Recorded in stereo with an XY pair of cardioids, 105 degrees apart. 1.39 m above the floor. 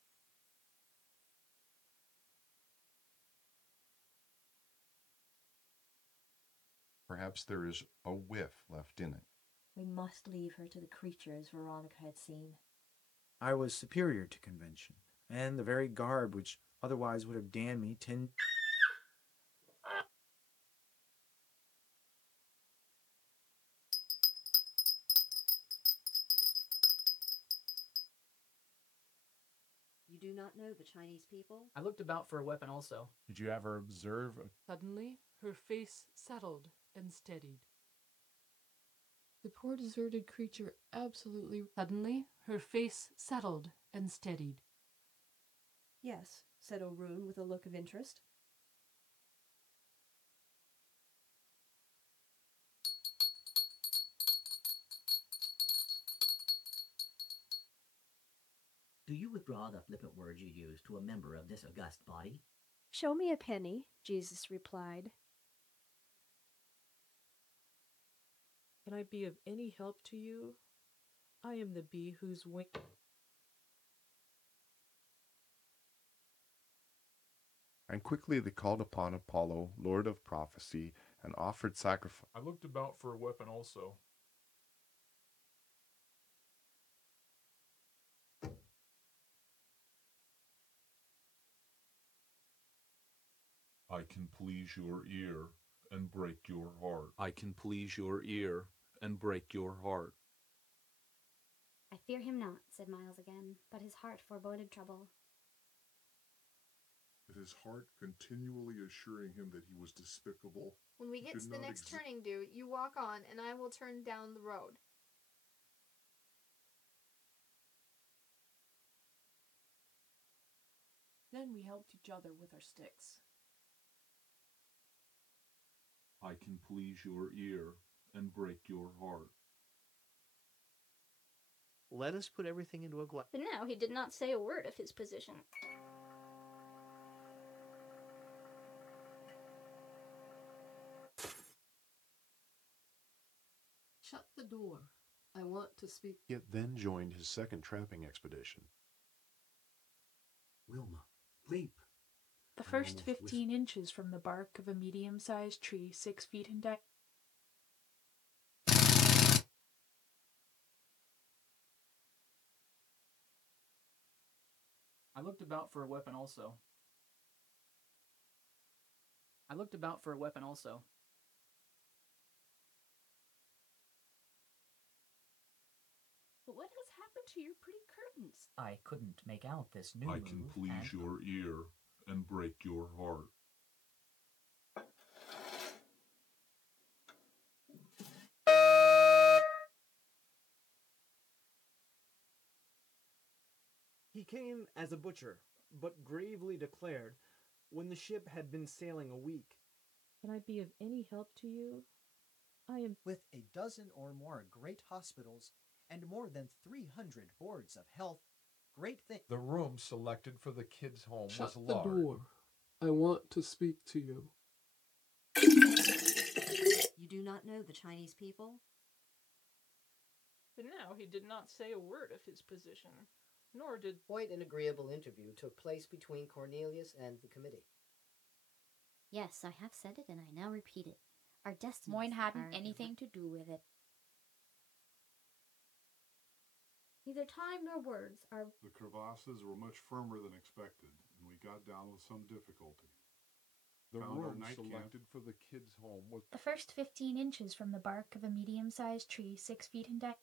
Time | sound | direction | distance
7.1 | a man speaking | 40° left | 1.2 m
9.8 | a woman speaking | 60° left | 1.8 m
13.4 | a man speaking | 50° left | 0.7 m
18.4 | a scream | 10° right | 0.8 m
23.9 | a bell | 50° left | 1.1 m
30.1 | a woman speaking | 60° left | 1.1 m
31.8 | a man speaking | 55° left | 1.3 m
33.3 | a man speaking | 15° right | 0.9 m
34.7 | a woman speaking | 40° right | 0.9 m
39.4 | a woman speaking | 40° right | 1.0 m
41.8 | a woman speaking | 35° right | 1.1 m
46.0 | a woman speaking | 45° right | 1.2 m
52.8 | a bell | 65° left | 2 m
59.1 | a man speaking | 65° left | 2.5 m
62.9 | a woman speaking | 15° left | 0.6 m
68.9 | a woman speaking | 35° left | 0.9 m
72.7 | a cupboard door | 5° left | 0.8 m
77.9 | a man speaking | 35° left | 0.6 m
82.3 | a man speaking | 50° left | 1.2 m
88.4 | knocking | 55° left | 1.1 m
93.9 | a man speaking | 50° right | 1.1 m
97.2 | a man speaking | 5° right | 0.6 m
101.9 | a woman speaking | 65° left | 1.6 m
107.3 | a man speaking | 55° left | 1.9 m
111.0 | a woman speaking | 50° left | 1.1 m
121.3 | a woman speaking | 65° right | 1.8 m
126.2 | a man speaking | 65° right | 1.6 m
131.9 | a man speaking | 15° right | 0.7 m
133.3 | a woman speaking | 30° left | 0.9 m
135.5 | a microwave | 65° left | 1.7 m
141.2 | a gunshot | 15° right | 0.7 m
144.0 | a woman speaking | 65° left | 2 m
146.3 | a man speaking | 50° right | 0.8 m
150.7 | a man speaking | 60° left | 2 m
152.6 | a woman speaking | 60° left | 1.1 m
158.7 | a drill | 65° left | 1.0 m
165.2 | a man speaking | 65° right | 1.8 m
169.5 | a man speaking | 55° right | 0.6 m
176.5 | a woman speaking | 60° left | 0.9 m
178.6 | a man speaking | 60° right | 1.4 m
180.1 | a man speaking | 65° left | 2 m
184.8 | a drawer | 70° left | 1.6 m
188.5 | an alarm | 60° left | 1.6 m
194.1 | a man speaking | 30° right | 0.8 m
200.2 | a woman speaking | 65° right | 0.5 m
203.1 | a man speaking | 35° left | 1.1 m
209.3 | a man speaking | 55° left | 1.3 m
211.3 | a woman speaking | 40° left | 0.9 m
215.3 | a splash | 25° left | 0.8 m
217.0 | a woman speaking | 45° left | 1.4 m
220.6 | a woman speaking | 55° left | 1.2 m
224.1 | a man speaking | 70° left | 1.6 m
229.1 | a woman speaking | 60° right | 0.8 m
231.9 | a woman speaking | 65° right | 0.9 m
237.1 | a woman speaking | 60° left | 2 m
238.6 | a man speaking | 70° right | 1.9 m
243.9 | a man speaking | 55° left | 0.7 m
246.3 | a woman speaking | 60° right | 1.4 m